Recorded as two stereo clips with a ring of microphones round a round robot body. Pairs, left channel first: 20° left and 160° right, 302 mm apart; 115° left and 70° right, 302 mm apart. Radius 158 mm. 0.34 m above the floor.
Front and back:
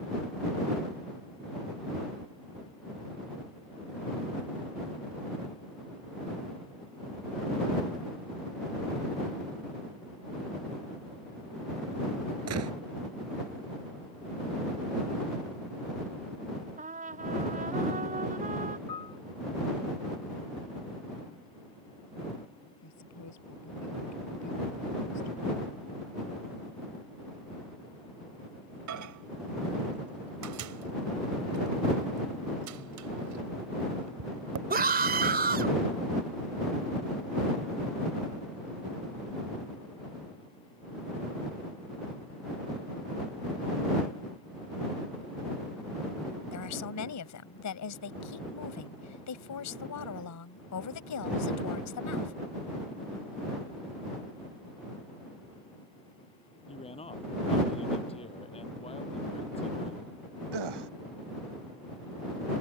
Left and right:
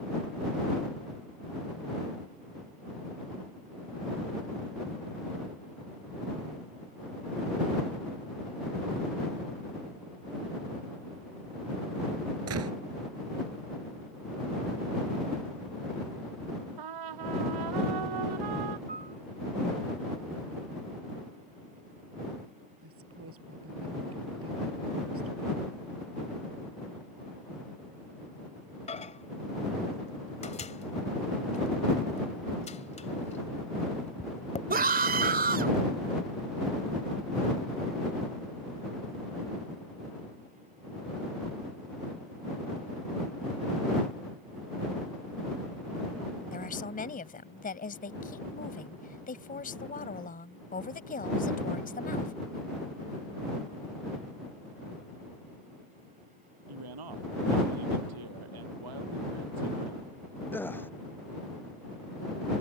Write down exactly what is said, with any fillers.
So many of them that as they keep moving, they force the water along over the gills and towards the mouth. He ran off, leaving Taylor and wildly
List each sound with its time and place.
12.5 s a gunshot: 115° right
16.8 s a trumpet: 90° right
18.9 s a piano: straight ahead
22.8 s a woman speaking: 20° right
28.9 s a microwave: straight behind
34.7 s a scream: 115° right
46.5 s a woman speaking: 50° left
56.7 s a man speaking: 50° right
60.5 s a gasp: 165° right